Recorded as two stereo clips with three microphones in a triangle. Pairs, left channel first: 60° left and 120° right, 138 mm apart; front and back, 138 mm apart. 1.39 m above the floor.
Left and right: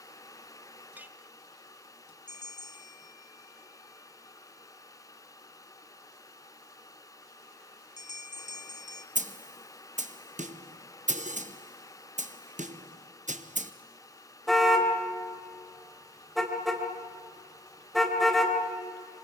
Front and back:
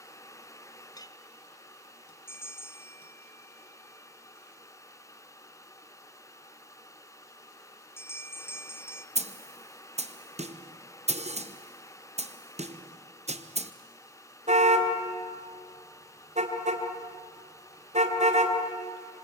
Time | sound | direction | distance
0.9 | a clink | 45° right | 0.8 m
2.3 | a bell | 70° left | 0.9 m
9.2 | a snare drum | 145° right | 0.9 m
14.5 | a car horn | 150° left | 2.5 m